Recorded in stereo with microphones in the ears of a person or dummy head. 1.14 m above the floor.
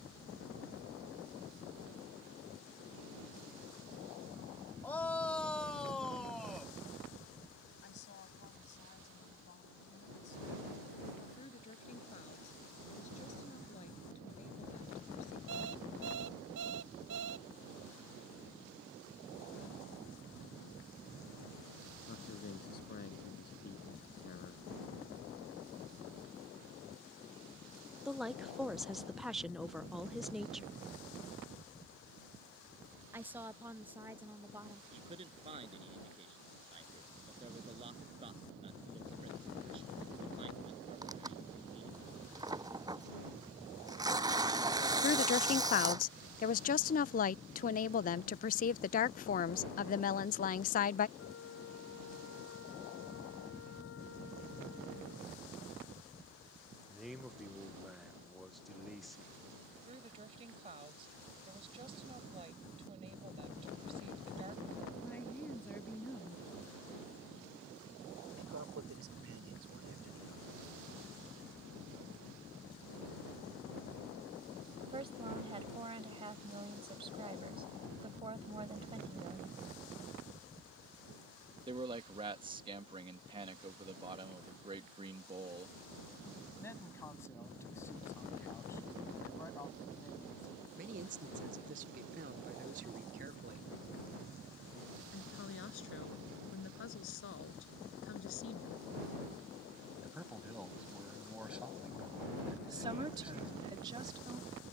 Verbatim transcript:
Oh! I saw upon the sides of the bottom through the drifting clouds. There was just enough light to enable them to perceive. Doctor Vince sprang to his feet in terror. The like force has the passion over all his nature. I saw upon the sides and on the bottom. She couldn't find any indication of life, but there was a lot of gossip that looked for which Through the drifting clouds, there was just enough light to enable them to perceive the dark forms of the melons lying side by The name of the old man was De Lacy. Through the drifting clouds, there was just enough light to enable them to perceive the dark forms. My hands are benumbed. Peacock looked at his companions one after the other. First Throne had four and a half million subscribers. The fourth more than twenty million. They were like rats scampering in panic over the bottom of a great green bowl. Ned and Conseil took seats on the couch and read off the names. Many instances of this will be found by those who read carefully. And Cagliostro, when the puzzle's solved, come to see me. The Purple Hills were more solidly grown. Summer term had just opened.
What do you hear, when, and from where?
4.8 s a shout: 15° left (ahead or behind); by 6.7 s 5° left (ahead or behind)
7.8 s a woman speaking: 70° left (ahead or behind)
11.4 s a woman speaking: 45° left (ahead or behind)
15.5 s an alarm clock: 70° right (ahead or behind)
22.1 s a man speaking: 60° left (ahead or behind)
28.1 s a woman speaking: centre (ahead or behind)
33.1 s a woman speaking: 5° right (ahead or behind)
34.9 s a man speaking: 30° right (ahead or behind)
41.0 s tearing paper: 25° right (ahead or behind)
45.0 s a woman speaking: 45° left (ahead or behind)
51.2 s a flute: 90° left
56.9 s a man speaking: centre (ahead or behind)
59.9 s a woman speaking: 30° right (ahead or behind)
65.0 s a woman speaking: 15° left (ahead or behind)
68.4 s a man speaking: 80° right
74.8 s a woman speaking: 30° right (ahead or behind)
81.7 s a man speaking: 25° right (ahead or behind)
86.6 s a man speaking: 20° left (ahead or behind)
90.8 s a man speaking: 40° right (ahead or behind)
95.1 s a woman speaking: 80° left
100.0 s a man speaking: 10° right (ahead or behind)
102.7 s a woman speaking: 20° right (ahead or behind)